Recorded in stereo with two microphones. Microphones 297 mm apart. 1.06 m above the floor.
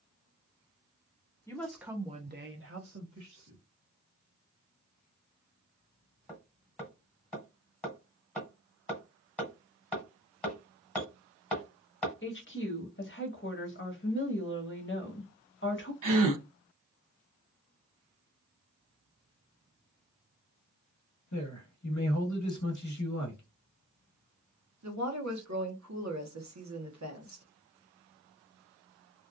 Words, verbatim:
You must come one day and have some fish soup. H Q, as headquarters are familiarly known, are Tokyo. There, you may hold it as much as you like. The water was growing cooler as the season advanced.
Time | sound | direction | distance
1.5 | a woman speaking | 10° left (ahead or behind) | 0.8 m
6.3 | hammering | 5° left (ahead or behind) | 1.3 m
12.2 | a woman speaking | 40° left (ahead or behind) | 0.9 m
16.0 | a gasp | 80° right | 0.6 m
21.3 | a man speaking | 65° left (ahead or behind) | 0.9 m
24.8 | a woman speaking | 60° right (ahead or behind) | 0.9 m